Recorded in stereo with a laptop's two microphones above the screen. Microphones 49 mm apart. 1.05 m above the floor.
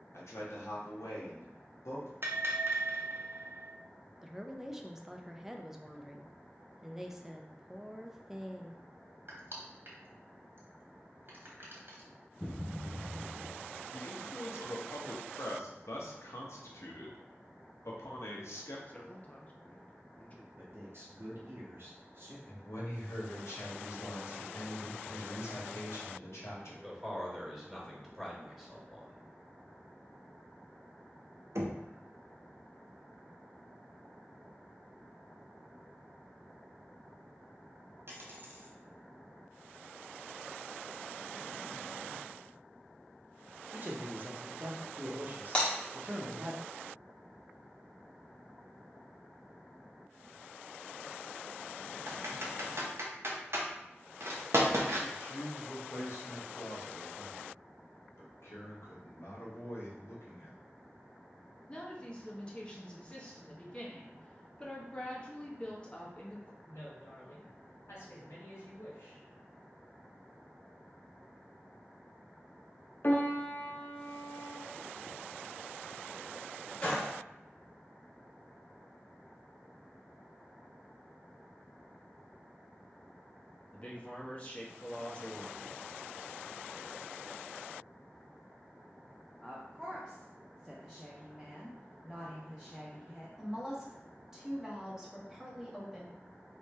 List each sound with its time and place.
0.1 s a man speaking: 85° left, 1.3 m
2.2 s a bell: 60° right (ahead or behind), 0.7 m
4.2 s a woman speaking: 10° right (ahead or behind), 0.6 m
9.3 s crushing: 55° right (ahead or behind), 1.3 m
12.4 s a thud: 35° left (ahead or behind), 0.8 m
13.9 s a man speaking: 75° left (ahead or behind), 1.1 m
18.9 s a man speaking: 30° left (ahead or behind), 0.7 m
20.6 s a man speaking: 55° right (ahead or behind), 0.8 m
22.5 s a man speaking: 80° left, 1.7 m
26.8 s a man speaking: centre (ahead or behind), 2 m
31.6 s knocking: 80° right, 0.8 m
38.1 s a dropped coin: 55° right (ahead or behind), 1.6 m
43.7 s a man speaking: 40° right (ahead or behind), 0.7 m
45.5 s breaking glass: 20° left (ahead or behind), 1.2 m
52.1 s typing on a keyboard: 65° right (ahead or behind), 0.9 m
55.1 s a man speaking: 70° left (ahead or behind), 1.5 m
61.7 s a woman speaking: 20° left (ahead or behind), 1.5 m
66.6 s a woman speaking: 75° left (ahead or behind), 1.7 m
73.0 s a piano: 45° left (ahead or behind), 0.7 m
76.8 s a gunshot: 30° left (ahead or behind), 1.1 m
83.7 s a man speaking: 25° left (ahead or behind), 1.4 m
89.4 s a woman speaking: 5° right (ahead or behind), 0.6 m
93.4 s a woman speaking: 10° right (ahead or behind), 2 m